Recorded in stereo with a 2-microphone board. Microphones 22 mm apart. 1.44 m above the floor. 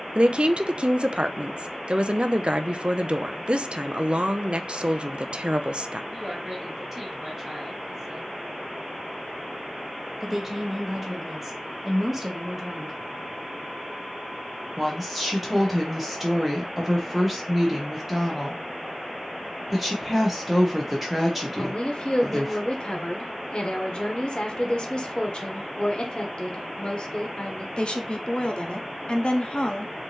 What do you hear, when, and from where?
0.1 s a woman speaking: 55° right (ahead or behind), 0.5 m
6.1 s a woman speaking: 15° right (ahead or behind), 2.5 m
10.2 s a woman speaking: 10° right (ahead or behind), 1.7 m
14.8 s a woman speaking: 10° right (ahead or behind), 1.0 m
21.6 s a woman speaking: 45° left (ahead or behind), 1.2 m
27.8 s a woman speaking: 50° left (ahead or behind), 0.9 m